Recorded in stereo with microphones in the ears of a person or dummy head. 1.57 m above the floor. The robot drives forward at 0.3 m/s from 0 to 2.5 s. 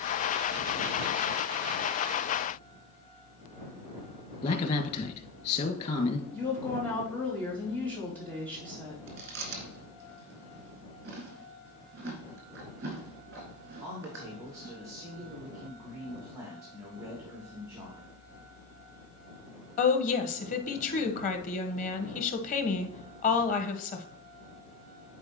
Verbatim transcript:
Lack of appetite, so common. You have gone out earlier than usual today, she said. On the table stood a singular-looking green plant in a red earthen jar. Oh, yes, if it be true, cried the young man, he shall pay me all I have suffered.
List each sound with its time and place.
4.4 s a man speaking: 40° left (ahead or behind), 1.7 m
6.3 s a woman speaking: 5° left (ahead or behind), 2.5 m
9.1 s chewing: 60° right (ahead or behind), 2 m
13.8 s a man speaking: 20° right (ahead or behind), 1.7 m
19.8 s a woman speaking: 45° left (ahead or behind), 1.1 m